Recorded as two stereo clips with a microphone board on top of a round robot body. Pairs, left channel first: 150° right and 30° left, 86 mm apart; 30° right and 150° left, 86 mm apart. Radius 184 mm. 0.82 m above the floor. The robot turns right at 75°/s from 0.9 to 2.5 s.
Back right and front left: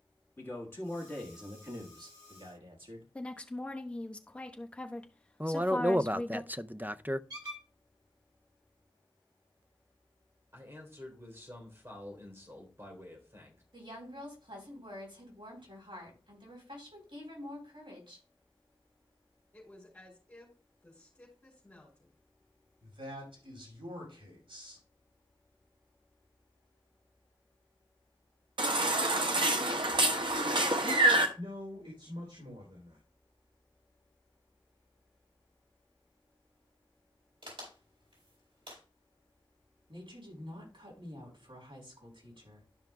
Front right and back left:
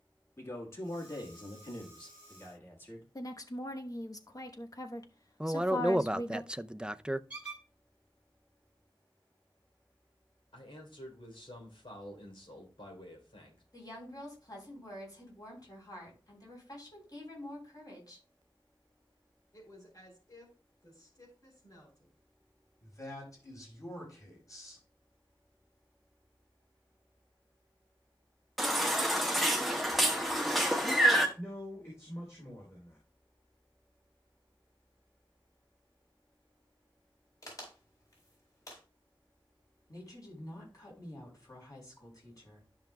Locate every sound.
0.4 s a man speaking: 85° right, 1.7 m; by 3.0 s 35° left, 1.7 m
3.1 s a woman speaking: 75° right, 1.1 m
5.4 s a man speaking: 80° left, 0.6 m
7.3 s a squeak: 75° left, 1.1 m
10.5 s a man speaking: 30° right, 3.5 m
13.7 s a woman speaking: 10° left, 4 m
19.5 s a woman speaking: 80° right, 4 m
22.8 s a man speaking: 20° left, 5.5 m
28.6 s a baby crying: 60° left, 0.6 m
31.4 s a man speaking: 25° left, 3.5 m
37.4 s a crack: 15° left, 4 m
39.9 s a woman speaking: 15° left, 4.5 m